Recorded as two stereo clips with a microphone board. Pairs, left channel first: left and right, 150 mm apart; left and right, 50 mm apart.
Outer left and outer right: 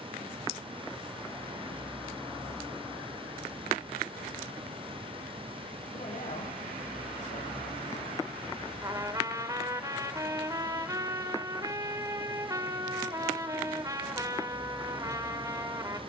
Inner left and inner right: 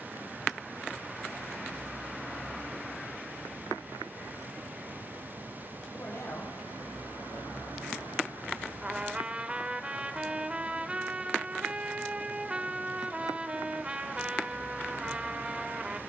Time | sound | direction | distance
5.9 | a man speaking | 70° left (ahead or behind) | 8.5 m
8.8 | a trumpet | 25° right (ahead or behind) | 1.4 m